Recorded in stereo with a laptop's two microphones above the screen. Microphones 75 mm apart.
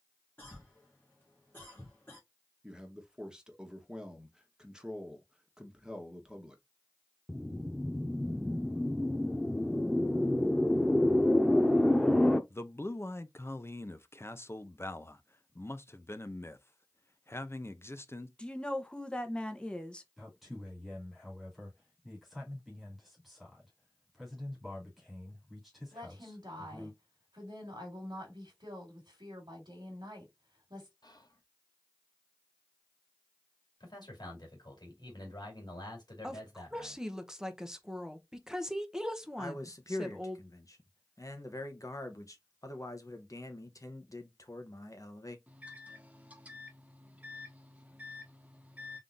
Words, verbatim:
You have the force to overwhelm, control, compel the public. The blue-eyed Colleen of Castle Bala must have been a myth, having existence. Do you know who that man is? About two A M, however, the excitement began to subside. President Barbicane reached his Let house. Let him die, mm-hmm. for then I will not be filled with fear by day and night, lest... Professor found difficulty even in driving the last to their of beds that night. Of course he looks like a squirrel, because he is one, I was superior said to old... convention, and the very garb which otherwise would have damned me tended toward my elevation.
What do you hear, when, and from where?
0.4 s a cough: 25° left (ahead or behind), 1.5 m
2.6 s a man speaking: 10° right (ahead or behind), 1.3 m
7.3 s a whoosh: 5° left (ahead or behind), 0.6 m
12.5 s a man speaking: 35° left (ahead or behind), 0.6 m
18.4 s a woman speaking: 15° left (ahead or behind), 0.9 m
20.2 s a man speaking: centre (ahead or behind), 3 m
25.9 s a woman speaking: 75° right (ahead or behind), 2 m
31.0 s whispering: 65° left (ahead or behind), 1.0 m
33.8 s a man speaking: 65° left (ahead or behind), 2.5 m
36.2 s a woman speaking: 10° right (ahead or behind), 0.8 m
39.4 s a man speaking: 45° left (ahead or behind), 0.9 m
45.5 s a microwave: 20° right (ahead or behind), 0.6 m